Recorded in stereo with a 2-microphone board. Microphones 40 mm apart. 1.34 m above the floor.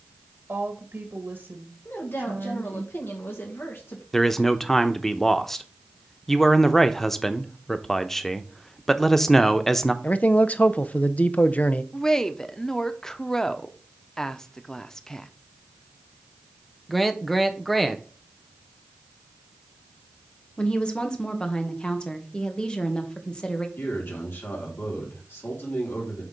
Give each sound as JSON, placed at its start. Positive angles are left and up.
{"t": 0.5, "sound": "a woman speaking", "side_deg": -75, "distance_m": 1.4}
{"t": 1.9, "sound": "a woman speaking", "side_deg": 70, "distance_m": 1.6}
{"t": 4.1, "sound": "a man speaking", "side_deg": 10, "distance_m": 0.7}
{"t": 10.0, "sound": "a man speaking", "side_deg": 35, "distance_m": 0.6}
{"t": 11.9, "sound": "a woman speaking", "side_deg": 15, "distance_m": 0.7}
{"t": 16.9, "sound": "a man speaking", "side_deg": 0, "distance_m": 0.8}
{"t": 20.6, "sound": "a woman speaking", "side_deg": 20, "distance_m": 1.4}
{"t": 23.8, "sound": "a man speaking", "side_deg": 65, "distance_m": 3.0}